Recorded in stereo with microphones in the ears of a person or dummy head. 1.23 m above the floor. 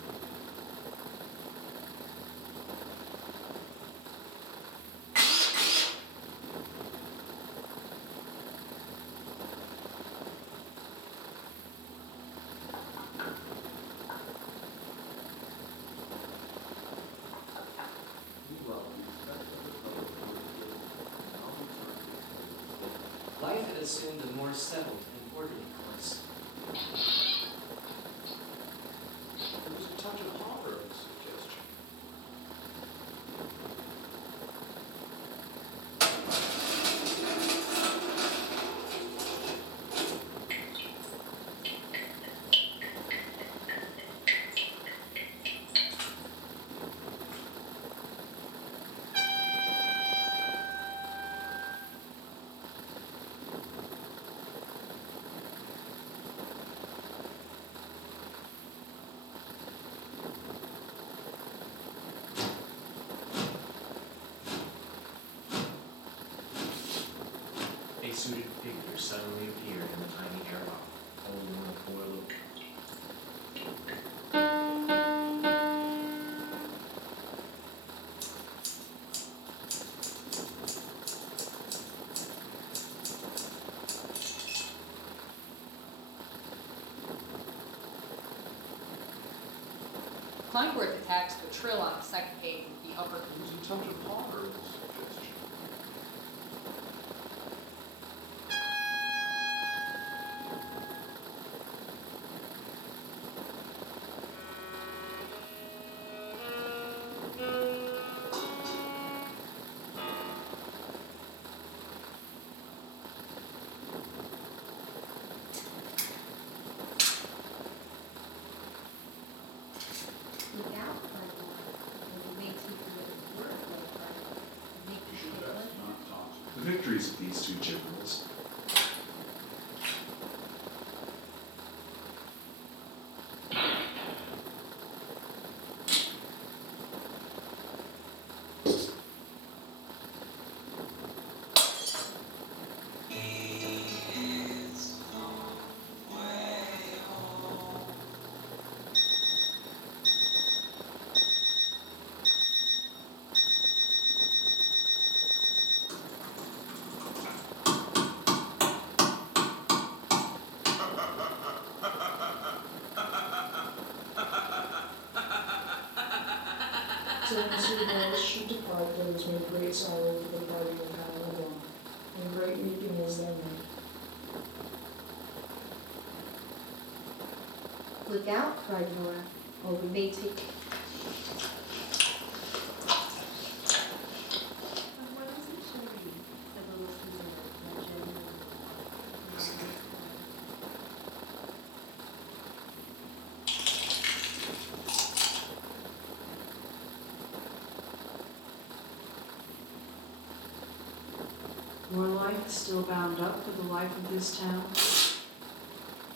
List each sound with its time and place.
5.2 s a drill: 35° right (ahead or behind), 0.6 m
12.7 s knocking: 20° left (ahead or behind), 0.7 m
18.4 s a man speaking: 80° left, 0.7 m
23.4 s a man speaking: 60° right (ahead or behind), 1.1 m
26.7 s a squeak: 35° left (ahead or behind), 1.6 m
29.6 s a man speaking: 25° left (ahead or behind), 0.7 m
36.0 s keys jangling: 70° right (ahead or behind), 0.8 m
40.5 s dripping: 60° right (ahead or behind), 1.0 m
45.9 s crushing: 15° left (ahead or behind), 1.0 m
49.1 s a trumpet: 65° right (ahead or behind), 1.3 m
62.4 s a whoosh: centre (ahead or behind), 0.6 m
66.7 s tearing paper: 45° right (ahead or behind), 0.7 m
68.0 s a man speaking: 70° right (ahead or behind), 1.4 m
72.3 s dripping: 70° right (ahead or behind), 0.7 m
74.3 s a piano: 35° right (ahead or behind), 0.7 m
78.2 s scissors: 30° right (ahead or behind), 0.6 m
84.1 s a clink: 20° right (ahead or behind), 0.6 m
90.5 s a woman speaking: 15° right (ahead or behind), 0.5 m
93.3 s a man speaking: 65° right (ahead or behind), 0.8 m
98.5 s a trumpet: 55° right (ahead or behind), 1.0 m
104.3 s a violin: 10° left (ahead or behind), 0.7 m
108.3 s dishes clattering: 70° right (ahead or behind), 1.2 m
110.0 s a piano: 10° left (ahead or behind), 0.8 m
115.5 s a camera shutter: 50° right (ahead or behind), 1.9 m
120.5 s a woman speaking: 80° right, 1.9 m
125.0 s a man speaking: 40° right (ahead or behind), 1.3 m
126.5 s a man speaking: 45° left (ahead or behind), 0.8 m
128.7 s crushing: 40° right (ahead or behind), 1.4 m
133.5 s a gunshot: 75° right (ahead or behind), 1.2 m
135.9 s a camera shutter: 55° right (ahead or behind), 0.7 m
138.7 s writing: 50° right (ahead or behind), 1.9 m
141.6 s breaking glass: 70° right (ahead or behind), 1.8 m
143.1 s a guitar: 35° right (ahead or behind), 0.6 m
148.9 s an alarm clock: 45° right (ahead or behind), 0.7 m
155.9 s typing on a keyboard: 60° right (ahead or behind), 1.3 m
160.8 s laughter: 20° right (ahead or behind), 0.7 m
167.2 s a woman speaking: 65° right (ahead or behind), 0.9 m
178.1 s a woman speaking: 85° right, 1.5 m
180.4 s chewing: 65° left (ahead or behind), 0.6 m
185.0 s a woman speaking: 75° right (ahead or behind), 1.0 m
189.3 s whispering: 65° right (ahead or behind), 1.2 m
193.5 s crushing: 55° left (ahead or behind), 0.8 m
201.9 s a woman speaking: 35° left (ahead or behind), 1.0 m
204.7 s tearing paper: 30° right (ahead or behind), 1.2 m